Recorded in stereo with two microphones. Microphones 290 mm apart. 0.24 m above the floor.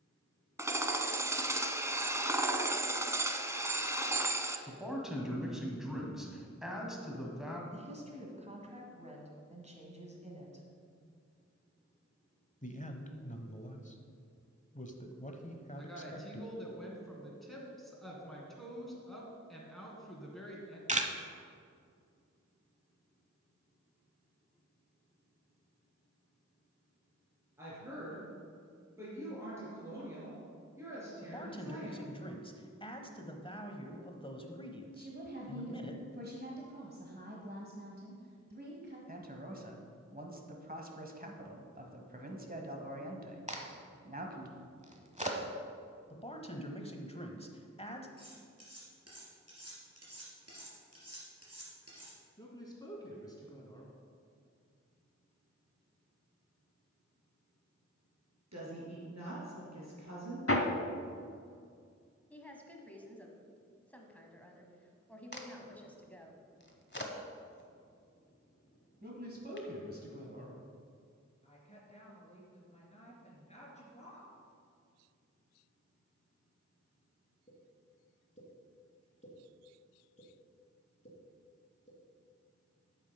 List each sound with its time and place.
0.6 s hammering: 10° right (ahead or behind), 0.7 m
4.7 s a man speaking: centre (ahead or behind), 1.7 m
7.7 s a woman speaking: 25° right (ahead or behind), 1.8 m
12.6 s a man speaking: 25° left (ahead or behind), 1.0 m
15.8 s a woman speaking: centre (ahead or behind), 2.5 m
20.9 s a camera shutter: 25° right (ahead or behind), 0.8 m
27.6 s a woman speaking: 10° right (ahead or behind), 4 m
31.2 s a man speaking: 20° left (ahead or behind), 0.9 m
35.0 s a woman speaking: 35° right (ahead or behind), 1.4 m
39.1 s a man speaking: 30° right (ahead or behind), 1.3 m
43.5 s a crack: 25° right (ahead or behind), 1.1 m
46.1 s a man speaking: 20° left (ahead or behind), 1.0 m
48.2 s cutlery clinking: 55° right (ahead or behind), 3 m
52.4 s a man speaking: 15° left (ahead or behind), 2.5 m
58.5 s a woman speaking: 70° right (ahead or behind), 4 m
60.5 s hammering: 50° left (ahead or behind), 0.9 m
62.3 s a woman speaking: 5° left (ahead or behind), 1.3 m
65.3 s a crack: 40° left (ahead or behind), 1.1 m
69.0 s a man speaking: 35° right (ahead or behind), 1.6 m
71.4 s a woman speaking: 25° left (ahead or behind), 3 m
77.5 s a pop: 25° left (ahead or behind), 3 m